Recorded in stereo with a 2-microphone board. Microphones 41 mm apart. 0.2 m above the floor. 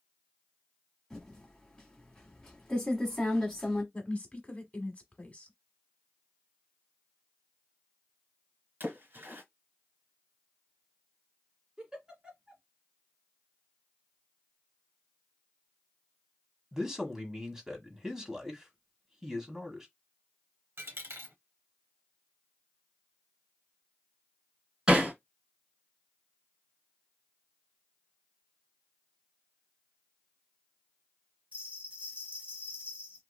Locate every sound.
1.1 s typing on a keyboard: 15° left (ahead or behind), 1.8 m
3.9 s a woman speaking: 35° left (ahead or behind), 1.2 m
8.8 s a splash: 55° right (ahead or behind), 2 m
11.8 s a giggle: 20° right (ahead or behind), 1.7 m
16.7 s a man speaking: 10° right (ahead or behind), 1.2 m
20.8 s a dropped coin: 75° right (ahead or behind), 0.9 m
24.9 s hammering: 15° right (ahead or behind), 2 m
31.5 s a bell: 35° right (ahead or behind), 1.5 m